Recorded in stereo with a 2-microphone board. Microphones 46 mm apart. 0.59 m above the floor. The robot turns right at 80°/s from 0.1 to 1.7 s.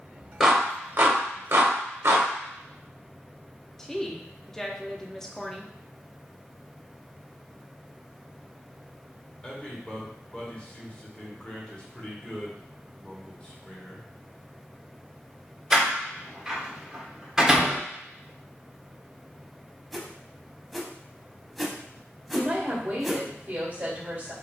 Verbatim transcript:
T, ejaculated Miss Corny. I think Buddy seems to think Grant is pretty good, mumbled Springer. He might have waited, Theo said to herself,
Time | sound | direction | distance
0.4 | a clap | centre (ahead or behind) | 1.2 m
3.8 | a woman speaking | 10° left (ahead or behind) | 0.5 m
9.4 | a man speaking | 20° left (ahead or behind) | 1.3 m
15.7 | a door slam | 15° right (ahead or behind) | 1.1 m
19.9 | a whoosh | centre (ahead or behind) | 0.7 m
22.3 | a woman speaking | 45° right (ahead or behind) | 1.7 m